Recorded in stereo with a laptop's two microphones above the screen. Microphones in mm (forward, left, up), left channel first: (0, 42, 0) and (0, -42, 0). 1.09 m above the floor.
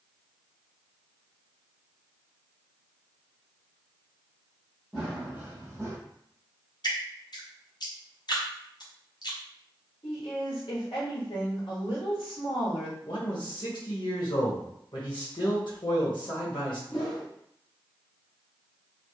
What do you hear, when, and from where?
4.9 s running footsteps: centre (ahead or behind), 1.2 m; by 6.0 s 35° right (ahead or behind), 1.3 m
6.8 s dripping: 55° left (ahead or behind), 0.7 m
10.0 s a woman speaking: 75° left (ahead or behind), 1.6 m
13.1 s a man speaking: 65° left (ahead or behind), 1.2 m
16.9 s a whoosh: 65° left (ahead or behind), 1.7 m